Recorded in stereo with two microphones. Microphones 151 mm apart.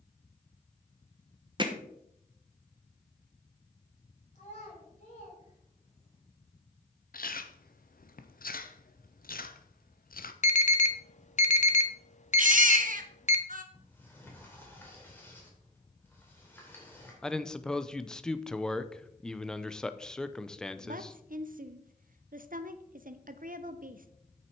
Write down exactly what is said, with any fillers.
I didn't suppose you'd stoop to work, even under such circumstances. Let's ensue. The stomach is an agreeable beast.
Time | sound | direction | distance
1.6 | hammering | 30° right (ahead or behind) | 1.0 m
4.3 | a child speaking | 45° left (ahead or behind) | 4.5 m
7.1 | chewing | 70° left (ahead or behind) | 0.7 m
10.4 | an alarm | 50° left (ahead or behind) | 0.7 m
12.4 | a baby crying | 60° right (ahead or behind) | 0.8 m
13.7 | a sliding door | 15° left (ahead or behind) | 2.5 m
17.2 | a man speaking | 5° left (ahead or behind) | 0.5 m
20.8 | a woman speaking | 65° right (ahead or behind) | 0.7 m